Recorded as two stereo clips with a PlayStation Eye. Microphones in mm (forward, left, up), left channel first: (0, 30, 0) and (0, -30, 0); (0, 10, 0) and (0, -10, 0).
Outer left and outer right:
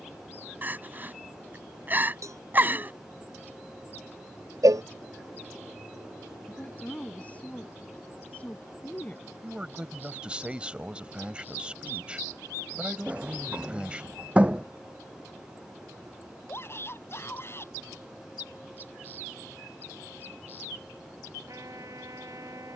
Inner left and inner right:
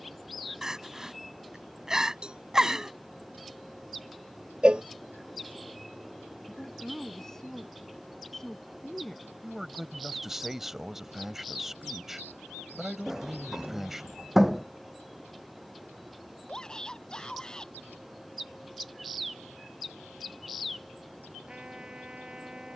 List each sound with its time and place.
0.6 s crying: 30° right (ahead or behind)
2.2 s a cowbell: 60° right (ahead or behind)
4.6 s a cowbell: 70° right (ahead or behind)
6.5 s a woman speaking: 25° left (ahead or behind)
9.4 s a man speaking: 20° right (ahead or behind)
13.1 s a sliding door: 20° right (ahead or behind)
16.5 s a shout: 40° left (ahead or behind)
21.5 s a trumpet: 65° right (ahead or behind)